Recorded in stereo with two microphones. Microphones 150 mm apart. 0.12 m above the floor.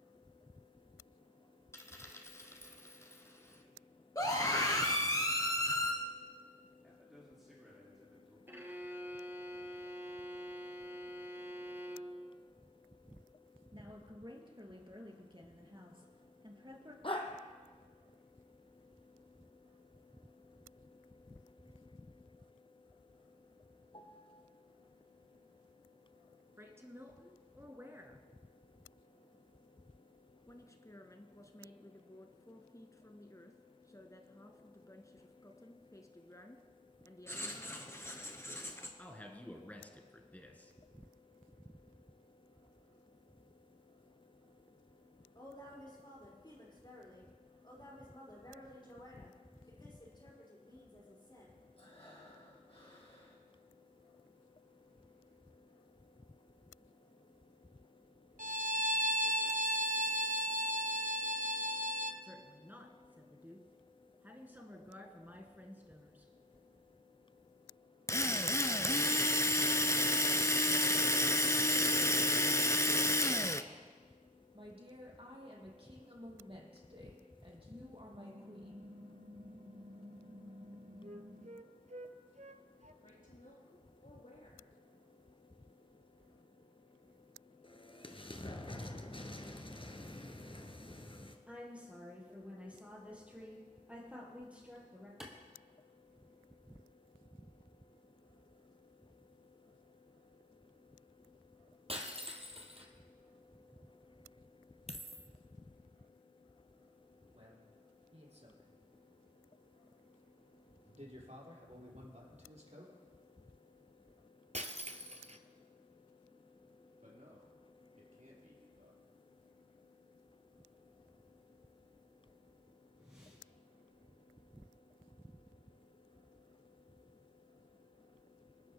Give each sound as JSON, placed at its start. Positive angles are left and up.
{"t": 1.7, "sound": "a dropped coin", "side_deg": 20, "distance_m": 1.2}
{"t": 4.2, "sound": "a scream", "side_deg": 25, "distance_m": 1.8}
{"t": 6.8, "sound": "a man speaking", "side_deg": 0, "distance_m": 7.0}
{"t": 8.5, "sound": "a violin", "side_deg": -15, "distance_m": 1.2}
{"t": 13.7, "sound": "a woman speaking", "side_deg": -35, "distance_m": 2.5}
{"t": 17.0, "sound": "a dog barking", "side_deg": 40, "distance_m": 1.5}
{"t": 23.9, "sound": "a piano", "side_deg": 40, "distance_m": 1.5}
{"t": 26.6, "sound": "a woman speaking", "side_deg": -20, "distance_m": 1.3}
{"t": 30.5, "sound": "a woman speaking", "side_deg": 25, "distance_m": 1.1}
{"t": 37.3, "sound": "writing", "side_deg": 20, "distance_m": 1.5}
{"t": 39.0, "sound": "a man speaking", "side_deg": 10, "distance_m": 1.6}
{"t": 45.4, "sound": "a woman speaking", "side_deg": 30, "distance_m": 5.5}
{"t": 51.8, "sound": "breathing", "side_deg": 45, "distance_m": 3.5}
{"t": 58.4, "sound": "a violin", "side_deg": -70, "distance_m": 0.9}
{"t": 62.2, "sound": "a woman speaking", "side_deg": -15, "distance_m": 1.6}
{"t": 68.1, "sound": "a drill", "side_deg": 20, "distance_m": 0.6}
{"t": 74.5, "sound": "a woman speaking", "side_deg": -40, "distance_m": 4.0}
{"t": 78.2, "sound": "typing on a keyboard", "side_deg": -70, "distance_m": 2.0}
{"t": 81.0, "sound": "a flute", "side_deg": -60, "distance_m": 0.9}
{"t": 83.0, "sound": "a woman speaking", "side_deg": 70, "distance_m": 4.0}
{"t": 87.6, "sound": "an explosion", "side_deg": 40, "distance_m": 1.1}
{"t": 91.5, "sound": "a woman speaking", "side_deg": -10, "distance_m": 2.5}
{"t": 95.2, "sound": "a clap", "side_deg": -5, "distance_m": 2.5}
{"t": 101.9, "sound": "breaking glass", "side_deg": -45, "distance_m": 1.7}
{"t": 104.9, "sound": "a dropped coin", "side_deg": 50, "distance_m": 0.9}
{"t": 107.3, "sound": "a man speaking", "side_deg": -50, "distance_m": 3.5}
{"t": 110.8, "sound": "a man speaking", "side_deg": -55, "distance_m": 4.5}
{"t": 114.5, "sound": "breaking glass", "side_deg": -55, "distance_m": 0.9}
{"t": 117.0, "sound": "a man speaking", "side_deg": -65, "distance_m": 4.5}
{"t": 122.9, "sound": "a whoosh", "side_deg": -5, "distance_m": 7.5}